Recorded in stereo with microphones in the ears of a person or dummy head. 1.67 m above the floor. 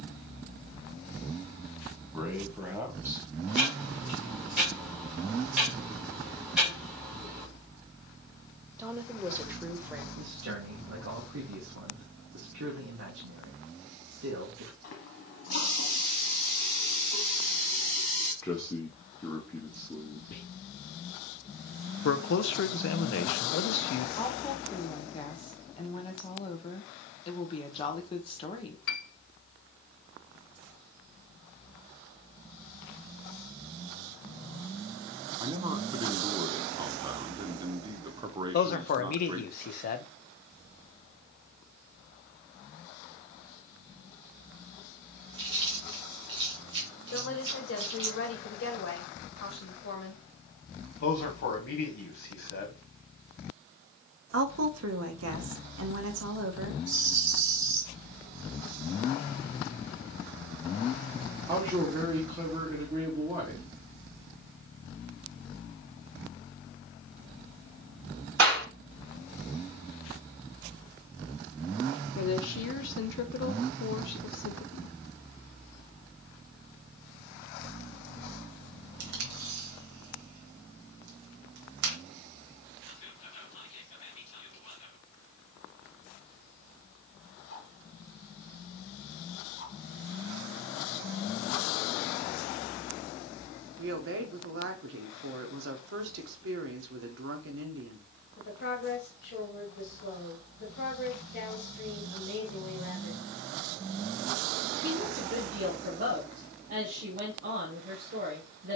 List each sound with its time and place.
2.0 s a man speaking: 10° right (ahead or behind), 1.6 m
3.5 s ticking: 5° right (ahead or behind), 1.6 m
8.8 s a woman speaking: 10° right (ahead or behind), 0.8 m
10.2 s a man speaking: 80° right, 1.1 m
14.8 s a running tap: 50° left (ahead or behind), 1.5 m
18.4 s a man speaking: 15° left (ahead or behind), 0.7 m
20.3 s whispering: 50° left (ahead or behind), 0.5 m
22.1 s a man speaking: 65° left (ahead or behind), 0.6 m
24.2 s a woman speaking: 30° left (ahead or behind), 1.2 m
28.9 s a piano: 60° left (ahead or behind), 0.7 m
35.4 s a man speaking: 25° right (ahead or behind), 0.6 m
38.5 s a man speaking: 55° left (ahead or behind), 0.8 m
45.4 s chewing: 30° right (ahead or behind), 1.1 m
47.1 s a woman speaking: 80° left, 1.3 m
51.0 s a man speaking: 60° left (ahead or behind), 1.5 m
54.3 s a woman speaking: 85° right, 1.1 m
56.9 s a rattle: 15° right (ahead or behind), 1.2 m
61.5 s a man speaking: 25° right (ahead or behind), 1.6 m
68.4 s a clap: 70° right (ahead or behind), 2.5 m
72.2 s a woman speaking: 70° left (ahead or behind), 0.6 m
79.0 s tape being pulled: 60° right (ahead or behind), 1.1 m
82.8 s whispering: 35° left (ahead or behind), 1.5 m
87.5 s a whoosh: 60° left (ahead or behind), 2.5 m
93.8 s a woman speaking: 75° right (ahead or behind), 1.1 m
98.4 s a woman speaking: 70° left (ahead or behind), 2.5 m
104.8 s a woman speaking: 50° right (ahead or behind), 0.9 m